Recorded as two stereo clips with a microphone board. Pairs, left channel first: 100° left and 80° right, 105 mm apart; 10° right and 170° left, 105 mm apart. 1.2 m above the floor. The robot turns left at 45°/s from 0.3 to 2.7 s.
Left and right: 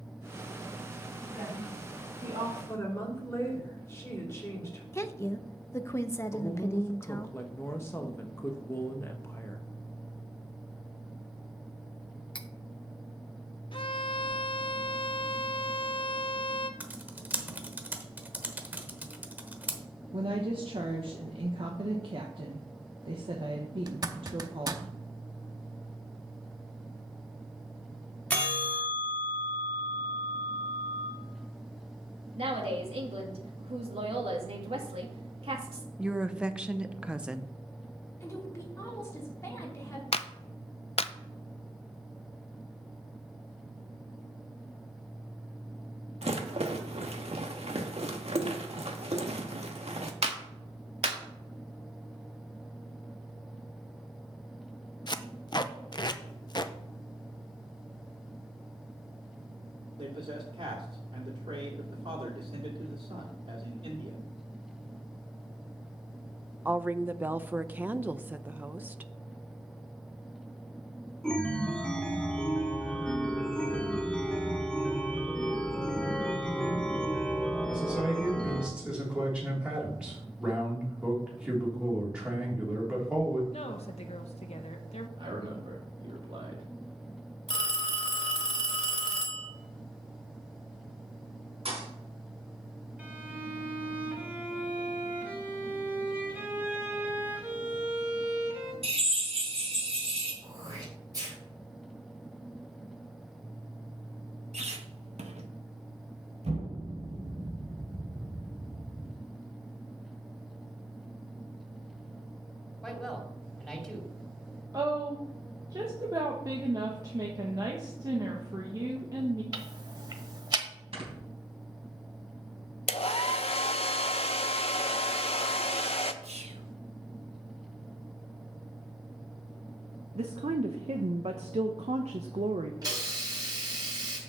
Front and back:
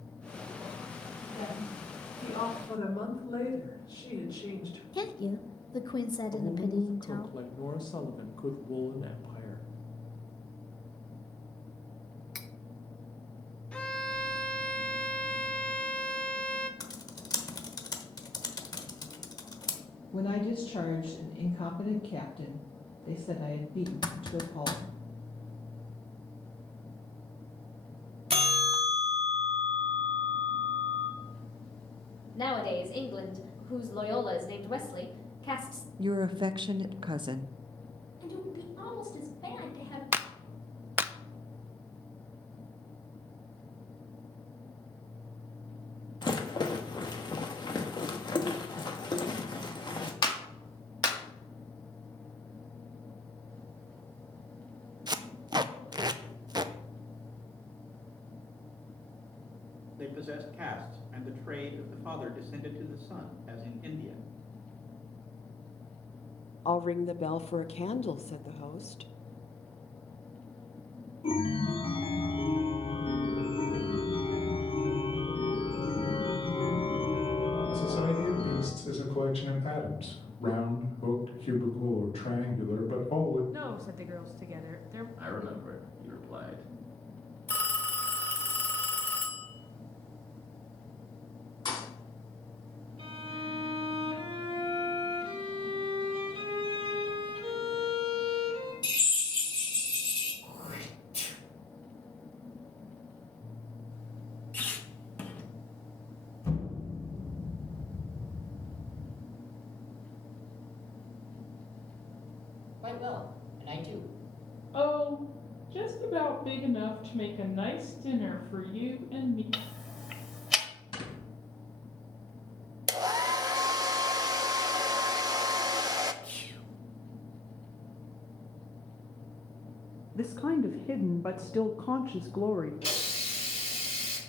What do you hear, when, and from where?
1.3 s a woman speaking: 10° left, 3.5 m; by 2.6 s 45° right, 3.5 m
2.7 s a woman speaking: 35° left, 3 m
4.9 s a woman speaking: 35° left, 0.8 m
6.3 s a woman speaking: 30° left, 0.9 m
12.3 s cutlery clinking: 80° left, 0.6 m
13.7 s a violin: 65° left, 0.7 m
16.8 s typing on a keyboard: 15° right, 1.1 m
20.1 s a woman speaking: 45° right, 1.1 m
23.9 s a zipper: 35° right, 0.8 m
28.3 s a bell: 175° left, 1.4 m
32.4 s a woman speaking: 55° right, 2.5 m
36.0 s a woman speaking: 155° right, 0.6 m
38.2 s a woman speaking: 35° left, 3 m
40.1 s a clap: 100° left, 0.5 m
46.2 s a rattle: 60° right, 1.3 m
50.2 s a clap: 60° right, 2 m
55.1 s tape being pulled: 130° left, 0.6 m
60.0 s a man speaking: 110° right, 2 m
66.7 s a woman speaking: 5° right, 0.6 m
71.2 s a chime: 15° left, 0.9 m
77.7 s a man speaking: straight ahead, 3.5 m
83.5 s a woman speaking: 110° left, 1.1 m
85.2 s a man speaking: 115° right, 2 m
87.5 s a phone ringing: 60° left, 3 m
91.7 s a thud: 55° right, 4.5 m
93.0 s a violin: 155° right, 2.5 m
98.8 s a drill: 55° right, 3.5 m
100.4 s throat clearing: 25° right, 4 m
104.5 s a squeak: 85° right, 1.0 m
106.4 s an explosion: 70° right, 4.5 m
112.8 s a man speaking: 170° right, 2.5 m
114.7 s a woman speaking: 25° right, 1.3 m
119.5 s ticking: 105° right, 1.3 m
120.9 s snoring: 50° right, 4 m
122.9 s a hair dryer: 120° left, 0.5 m
126.2 s whispering: 90° right, 1.1 m
130.2 s a woman speaking: 80° right, 0.7 m
132.8 s a hiss: 25° right, 4 m